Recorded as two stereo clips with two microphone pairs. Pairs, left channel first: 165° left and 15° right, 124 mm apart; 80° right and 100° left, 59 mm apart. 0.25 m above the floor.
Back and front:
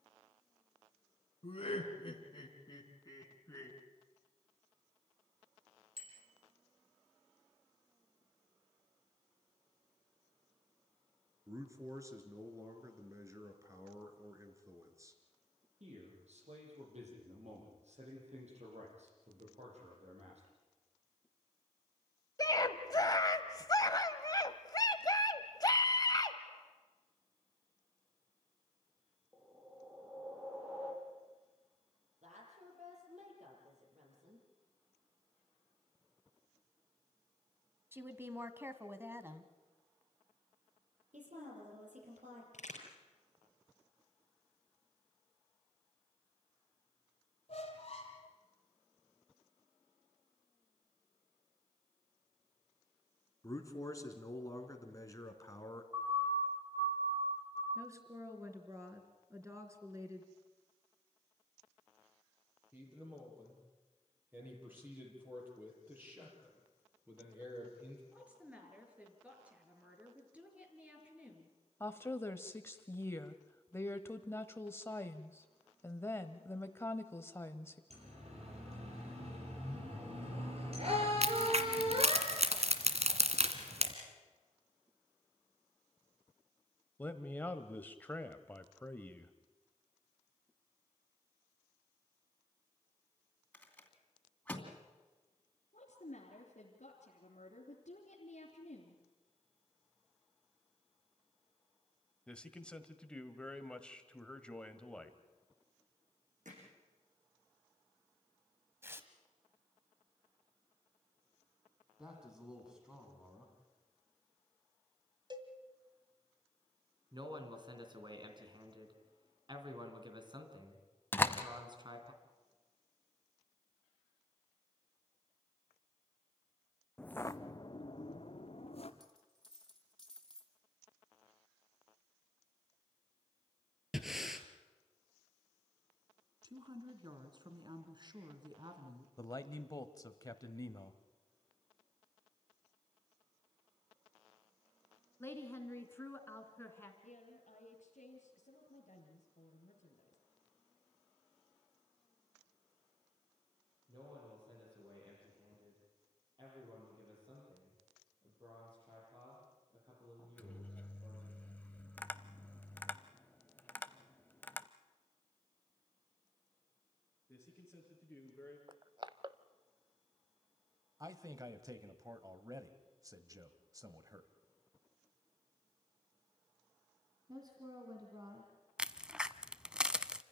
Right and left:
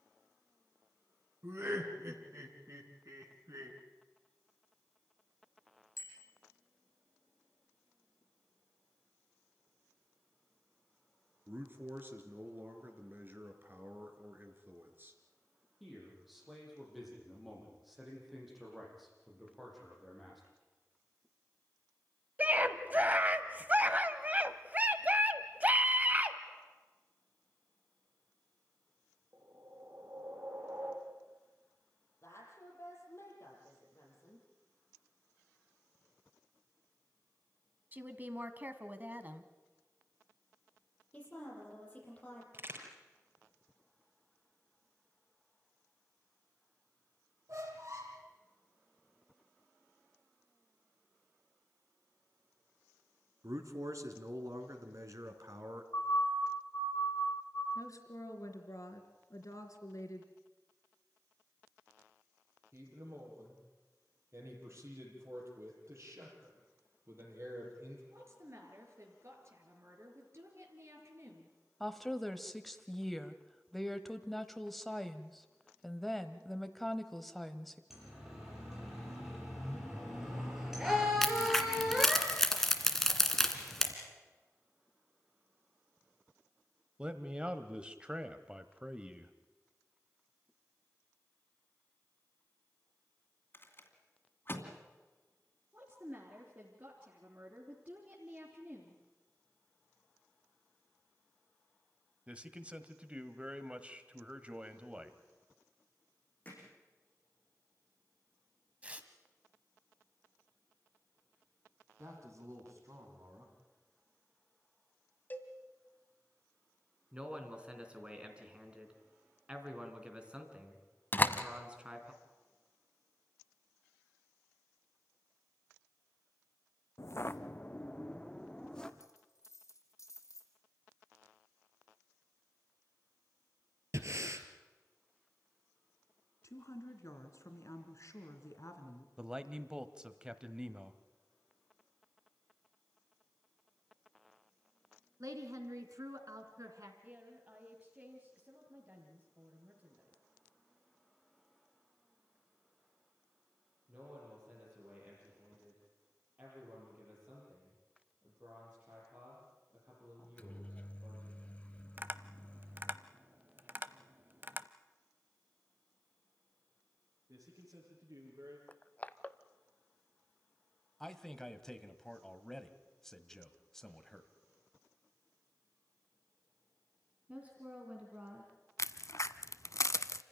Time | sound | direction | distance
1.4 | laughter | 130° left | 3.5 m
6.0 | a bicycle bell | 50° right | 5.5 m
11.5 | a man speaking | 50° left | 3 m
15.8 | a man speaking | 10° left | 8 m
22.4 | a scream | 130° left | 1.1 m
29.3 | a whoosh | 60° left | 2.5 m
32.2 | a woman speaking | 40° right | 8 m
37.9 | a woman speaking | 50° left | 1.5 m
41.1 | a woman speaking | 15° right | 8.5 m
42.5 | a crack | 145° left | 4.5 m
47.5 | a squeak | 125° left | 4 m
53.4 | a man speaking | 100° left | 3 m
55.9 | a siren | 70° right | 5.5 m
57.8 | a woman speaking | 80° right | 3.5 m
62.7 | a man speaking | 60° left | 8 m
68.1 | a woman speaking | 65° left | 5 m
71.8 | a woman speaking | 170° right | 0.9 m
77.9 | a siren | 15° left | 9 m
81.2 | a crack | 5° left | 1.7 m
87.0 | a man speaking | 110° left | 0.9 m
93.5 | a rattle | 120° right | 2.5 m
95.7 | a woman speaking | 155° left | 3.5 m
102.3 | a man speaking | 90° left | 1.4 m
106.5 | hammering | 15° right | 7 m
108.8 | tearing paper | 45° left | 1.4 m
112.0 | a man speaking | 70° left | 8.5 m
115.3 | a cowbell | 40° right | 2.0 m
117.1 | a man speaking | 30° left | 3.5 m
121.1 | a door slam | 125° right | 1.1 m
127.0 | footsteps | 110° right | 0.7 m
129.0 | a dropped coin | 110° right | 2.5 m
133.9 | breathing | 70° left | 1.7 m
136.4 | a woman speaking | 65° right | 2.5 m
139.2 | a man speaking | 150° left | 1.0 m
145.2 | a woman speaking | 95° left | 3 m
147.0 | a woman speaking | 155° left | 4 m
153.9 | a man speaking | 35° left | 8 m
160.2 | a microwave | 125° right | 1.1 m
162.0 | tapping | 95° left | 0.8 m
167.3 | a man speaking | 85° left | 5.5 m
168.7 | crushing | 30° right | 0.6 m
171.0 | a man speaking | 5° right | 1.4 m
177.3 | a woman speaking | 35° left | 2.5 m
178.8 | a crack | 95° right | 0.6 m